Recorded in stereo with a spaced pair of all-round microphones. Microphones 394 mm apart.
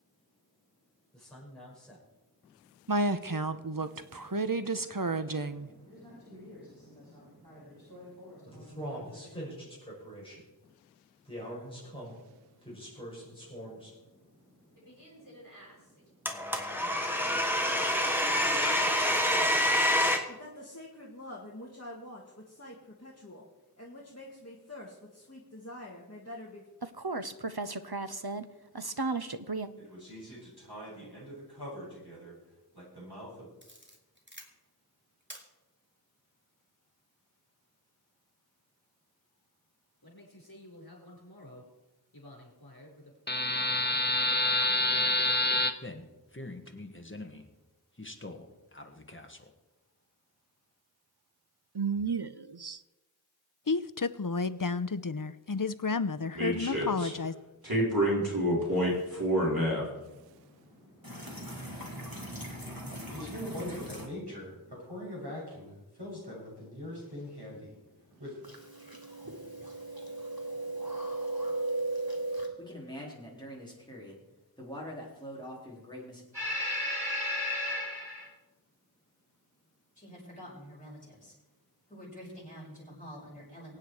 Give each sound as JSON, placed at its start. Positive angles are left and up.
{"t": 1.1, "sound": "a man speaking", "side_deg": 0, "distance_m": 6.0}
{"t": 2.9, "sound": "a woman speaking", "side_deg": -55, "distance_m": 0.7}
{"t": 5.8, "sound": "a man speaking", "side_deg": -85, "distance_m": 10.0}
{"t": 8.4, "sound": "a man speaking", "side_deg": 15, "distance_m": 6.0}
{"t": 14.8, "sound": "a woman speaking", "side_deg": -55, "distance_m": 7.0}
{"t": 16.2, "sound": "a blender", "side_deg": -5, "distance_m": 1.5}
{"t": 20.3, "sound": "a woman speaking", "side_deg": 40, "distance_m": 1.7}
{"t": 26.8, "sound": "a woman speaking", "side_deg": -70, "distance_m": 0.9}
{"t": 29.8, "sound": "a man speaking", "side_deg": -75, "distance_m": 8.0}
{"t": 33.6, "sound": "a camera shutter", "side_deg": -25, "distance_m": 2.0}
{"t": 40.0, "sound": "a man speaking", "side_deg": 60, "distance_m": 4.5}
{"t": 43.3, "sound": "a buzzer", "side_deg": 25, "distance_m": 0.8}
{"t": 45.8, "sound": "a man speaking", "side_deg": 30, "distance_m": 1.5}
{"t": 51.8, "sound": "a woman speaking", "side_deg": -80, "distance_m": 0.6}
{"t": 53.7, "sound": "a woman speaking", "side_deg": 55, "distance_m": 0.6}
{"t": 56.4, "sound": "a man speaking", "side_deg": -60, "distance_m": 4.0}
{"t": 61.0, "sound": "dripping", "side_deg": -60, "distance_m": 2.5}
{"t": 63.1, "sound": "a man speaking", "side_deg": -85, "distance_m": 6.5}
{"t": 68.4, "sound": "chewing", "side_deg": -65, "distance_m": 1.9}
{"t": 72.6, "sound": "a man speaking", "side_deg": 10, "distance_m": 3.5}
{"t": 76.3, "sound": "an alarm", "side_deg": -70, "distance_m": 9.5}
{"t": 80.0, "sound": "a woman speaking", "side_deg": 20, "distance_m": 6.0}